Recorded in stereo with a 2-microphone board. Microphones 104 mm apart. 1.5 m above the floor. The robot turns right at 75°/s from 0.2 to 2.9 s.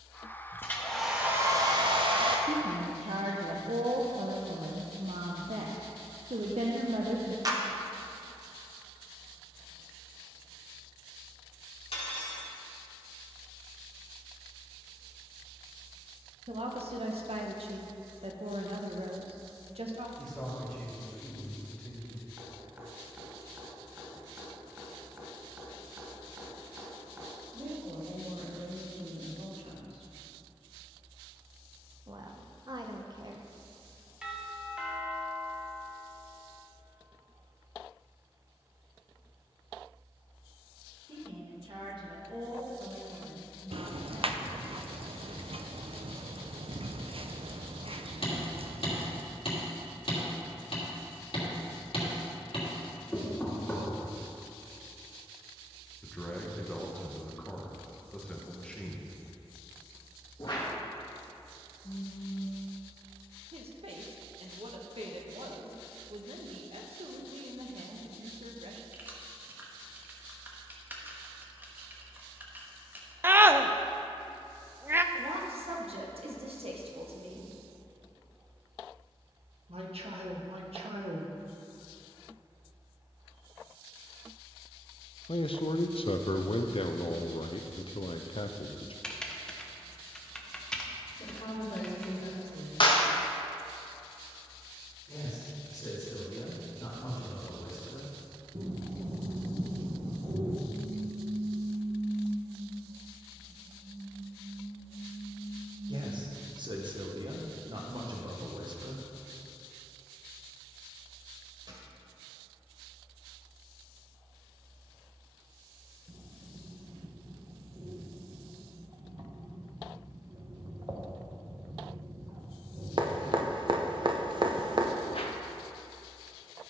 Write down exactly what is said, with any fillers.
You can charge your whole color for a small set. So again, remember to The opposite I spy the chief that bore another rose, just off. He saw the chief of the Therefore, they were engaging in emotions. Well, I don't care. He came in charge of the whole color small set. The drag develops into the cart, a simple machine. His fate, and what a fate it was, would then be absolutely in the hands of Mister Gresham. That subject is distasteful to me. My child, my child. My assorted supper went down all right until I attacked it. The comrade hesitated. Yes, said Sylvia, not much above a whisper. Yes, said Sylvia, not much above a whisper.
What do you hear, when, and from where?
0.6 s a hair dryer: 150° left, 1.0 m; by 2.4 s 75° right, 1.0 m
2.5 s a woman speaking: 125° right, 0.8 m; by 7.3 s 95° right, 0.8 m
7.5 s a clap: 35° right (ahead or behind), 1.1 m
11.9 s cutlery clinking: 65° left (ahead or behind), 1.9 m
16.5 s a woman speaking: 70° right (ahead or behind), 1.0 m
20.2 s a man speaking: 15° left (ahead or behind), 3 m
22.4 s dripping: 20° right (ahead or behind), 2.5 m
27.5 s a woman speaking: 85° right, 3.5 m
32.1 s a woman speaking: 40° right (ahead or behind), 0.9 m
34.2 s a doorbell: 10° right (ahead or behind), 1.6 m
41.1 s a woman speaking: 50° right (ahead or behind), 2 m
43.7 s ticking: 60° right (ahead or behind), 0.5 m
48.2 s hammering: 60° left (ahead or behind), 2.5 m
53.1 s knocking: 15° left (ahead or behind), 2.5 m
56.0 s a man speaking: 10° left (ahead or behind), 1.0 m
60.4 s a whoosh: 45° left (ahead or behind), 2.5 m
61.8 s a phone buzzing: 40° left (ahead or behind), 1.2 m
63.5 s a woman speaking: 70° right (ahead or behind), 1.2 m
68.9 s keys jangling: 15° right (ahead or behind), 1.3 m
73.2 s a scream: 20° right (ahead or behind), 0.5 m
75.1 s a woman speaking: 70° right (ahead or behind), 1.5 m
79.7 s a man speaking: 70° right (ahead or behind), 1.3 m
85.3 s a man speaking: 60° left (ahead or behind), 0.6 m
89.0 s typing on a keyboard: 5° left (ahead or behind), 1.0 m
91.2 s a woman speaking: 70° left (ahead or behind), 2.5 m
92.8 s a clap: 55° left (ahead or behind), 1.0 m
95.1 s a man speaking: 35° left (ahead or behind), 3.5 m
98.5 s breathing: 50° right (ahead or behind), 1.0 m
100.7 s a pop: 45° right (ahead or behind), 2 m
105.9 s a man speaking: 45° right (ahead or behind), 1.2 m
111.7 s a dropped coin: 45° right (ahead or behind), 1.7 m
116.1 s breathing: 40° right (ahead or behind), 0.9 m
123.0 s dripping: 50° right (ahead or behind), 0.7 m
125.1 s a whoosh: 65° left (ahead or behind), 0.8 m